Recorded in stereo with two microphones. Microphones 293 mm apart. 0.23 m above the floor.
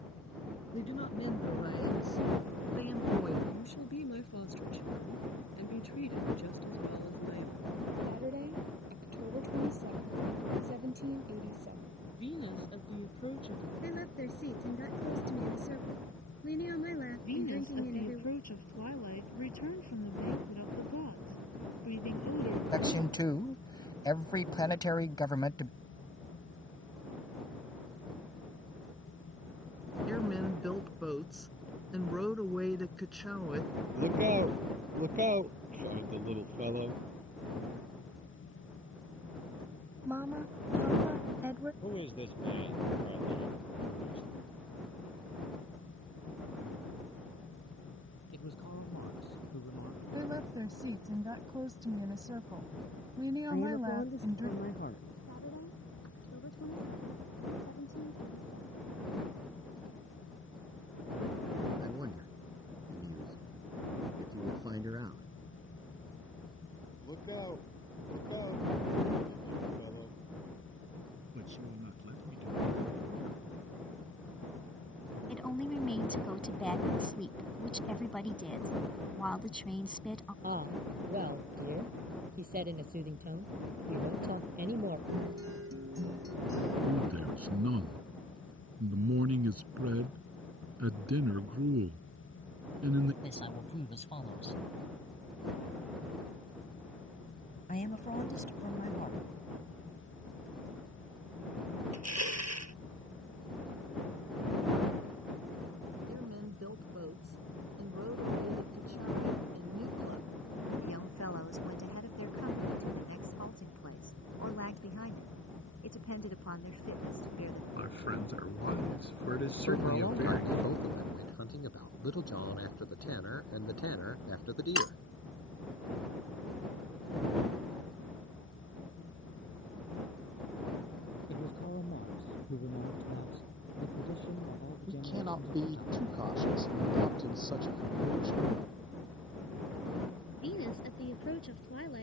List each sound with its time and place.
0.7 s a man speaking: 25° left (ahead or behind); by 3.4 s centre (ahead or behind)
3.5 s a woman speaking: 75° left (ahead or behind)
8.1 s a woman speaking: 35° right (ahead or behind)
12.2 s a woman speaking: 20° left (ahead or behind)
13.8 s a woman speaking: 35° left (ahead or behind)
17.2 s a woman speaking: 75° left (ahead or behind)
22.7 s a man speaking: 15° left (ahead or behind)
30.1 s a woman speaking: centre (ahead or behind)
34.0 s a man speaking: 30° right (ahead or behind)
40.0 s a woman speaking: 10° right (ahead or behind)
41.8 s a man speaking: 20° left (ahead or behind)
48.3 s a man speaking: 70° left (ahead or behind)
50.1 s a woman speaking: 15° right (ahead or behind)
53.5 s a woman speaking: 40° left (ahead or behind)
55.3 s a woman speaking: 65° left (ahead or behind)
61.8 s a man speaking: 15° right (ahead or behind)
67.0 s a man speaking: 15° left (ahead or behind)
71.3 s a man speaking: 45° right (ahead or behind)
75.3 s a woman speaking: 5° left (ahead or behind)
80.4 s a woman speaking: 30° right (ahead or behind)
85.1 s a guitar: 55° right (ahead or behind)
86.9 s a man speaking: 60° right (ahead or behind)
93.2 s a man speaking: 20° left (ahead or behind)
97.7 s a woman speaking: 30° left (ahead or behind)
101.9 s crushing: 70° right (ahead or behind)
106.1 s a woman speaking: 60° right (ahead or behind)
110.8 s a woman speaking: 60° left (ahead or behind)
117.8 s a man speaking: 45° left (ahead or behind)
119.7 s a man speaking: 60° left (ahead or behind)
124.8 s breaking glass: 50° left (ahead or behind)
131.3 s a man speaking: 40° left (ahead or behind)
134.9 s a man speaking: 15° right (ahead or behind)
140.4 s a woman speaking: 50° left (ahead or behind)